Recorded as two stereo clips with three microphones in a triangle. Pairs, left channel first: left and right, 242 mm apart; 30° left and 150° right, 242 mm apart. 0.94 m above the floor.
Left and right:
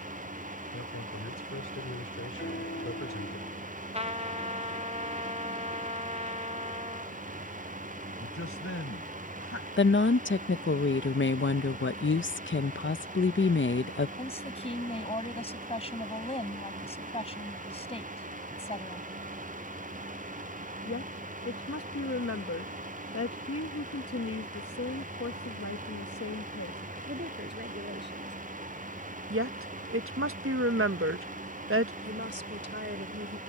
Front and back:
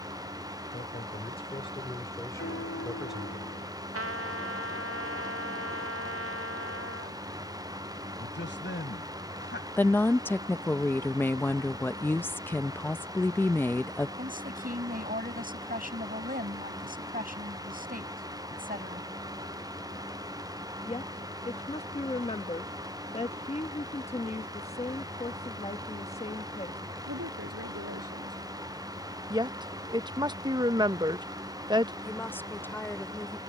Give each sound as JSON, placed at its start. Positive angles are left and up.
{"t": 0.7, "sound": "a man speaking", "azimuth_deg": 90}
{"t": 2.4, "sound": "a piano", "azimuth_deg": 50}
{"t": 3.9, "sound": "a trumpet", "azimuth_deg": -155}
{"t": 8.2, "sound": "a man speaking", "azimuth_deg": 70}
{"t": 9.8, "sound": "a woman speaking", "azimuth_deg": 110}
{"t": 14.2, "sound": "a woman speaking", "azimuth_deg": 155}
{"t": 20.9, "sound": "a woman speaking", "azimuth_deg": 90}
{"t": 27.1, "sound": "a woman speaking", "azimuth_deg": -135}
{"t": 29.3, "sound": "a woman speaking", "azimuth_deg": -80}
{"t": 32.0, "sound": "a woman speaking", "azimuth_deg": -50}